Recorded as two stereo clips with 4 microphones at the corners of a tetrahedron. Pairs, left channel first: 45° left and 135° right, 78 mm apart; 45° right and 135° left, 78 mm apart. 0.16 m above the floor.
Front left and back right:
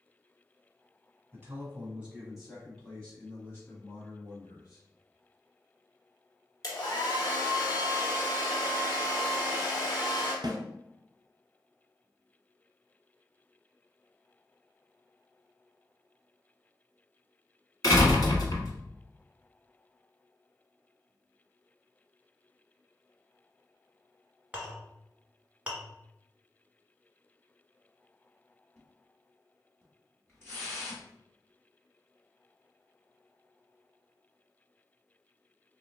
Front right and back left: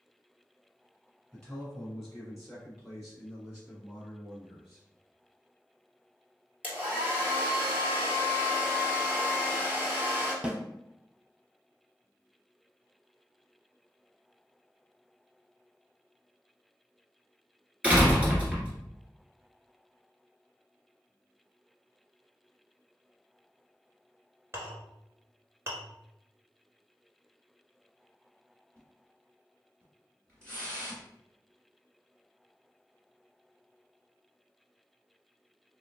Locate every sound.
1.3 s a man speaking: 120° right, 1.5 m; by 4.8 s 55° left, 1.9 m
6.6 s a hair dryer: 70° left, 1.3 m
10.4 s a snare drum: 145° right, 0.7 m
17.8 s a door slam: 65° left, 1.3 m
24.5 s a clink: 160° left, 0.9 m
28.8 s a splash: 10° left, 1.8 m